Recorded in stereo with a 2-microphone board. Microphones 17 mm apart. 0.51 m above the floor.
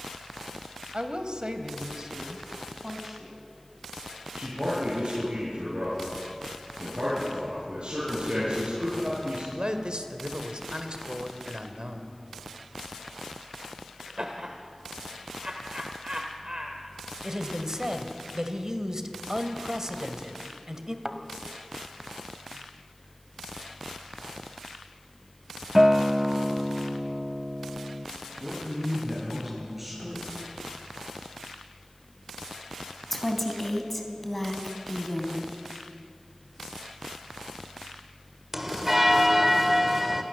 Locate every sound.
0.9 s a woman speaking: 65° right (ahead or behind), 2 m; by 3.4 s 15° right (ahead or behind), 3.5 m
4.3 s a man speaking: 70° right (ahead or behind), 9.5 m
9.5 s a man speaking: 60° right (ahead or behind), 2.5 m
14.0 s laughter: 40° right (ahead or behind), 1.6 m
17.2 s a man speaking: 30° right (ahead or behind), 2 m
21.1 s a thud: 30° right (ahead or behind), 1.3 m
25.8 s a guitar: 20° right (ahead or behind), 0.6 m
28.4 s a man speaking: 10° right (ahead or behind), 9 m
33.1 s a woman speaking: 10° left (ahead or behind), 3.5 m
38.5 s a bell: 15° right (ahead or behind), 2 m